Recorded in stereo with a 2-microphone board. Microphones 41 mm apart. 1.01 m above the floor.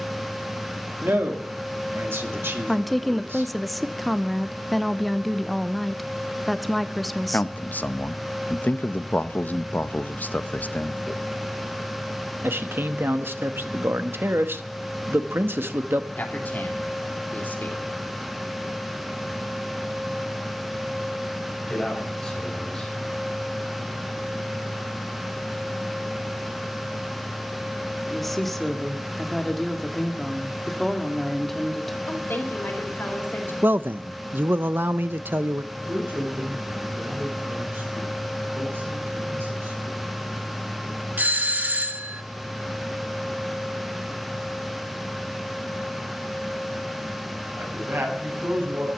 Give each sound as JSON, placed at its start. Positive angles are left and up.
{"t": 1.0, "sound": "a man speaking", "side_deg": -70, "distance_m": 2.5}
{"t": 2.7, "sound": "a woman speaking", "side_deg": 5, "distance_m": 0.8}
{"t": 7.3, "sound": "a man speaking", "side_deg": 50, "distance_m": 0.7}
{"t": 12.4, "sound": "a man speaking", "side_deg": -70, "distance_m": 1.1}
{"t": 16.2, "sound": "a man speaking", "side_deg": 55, "distance_m": 3.0}
{"t": 21.7, "sound": "a man speaking", "side_deg": 15, "distance_m": 5.5}
{"t": 28.1, "sound": "a woman speaking", "side_deg": 5, "distance_m": 1.8}
{"t": 32.1, "sound": "a woman speaking", "side_deg": 70, "distance_m": 5.0}
{"t": 33.6, "sound": "a man speaking", "side_deg": -55, "distance_m": 0.6}
{"t": 35.7, "sound": "a man speaking", "side_deg": -55, "distance_m": 10.0}
{"t": 41.2, "sound": "a doorbell", "side_deg": -45, "distance_m": 1.4}
{"t": 47.6, "sound": "a man speaking", "side_deg": -90, "distance_m": 7.0}